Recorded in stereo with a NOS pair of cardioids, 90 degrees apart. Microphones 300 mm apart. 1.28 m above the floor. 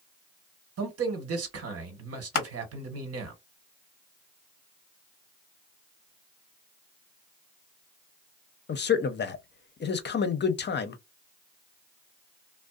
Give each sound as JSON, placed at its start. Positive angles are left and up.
{"t": 0.8, "sound": "a man speaking", "azimuth_deg": -55, "distance_m": 1.4}
{"t": 2.4, "sound": "crushing", "azimuth_deg": 35, "distance_m": 0.8}
{"t": 8.7, "sound": "a man speaking", "azimuth_deg": 35, "distance_m": 0.7}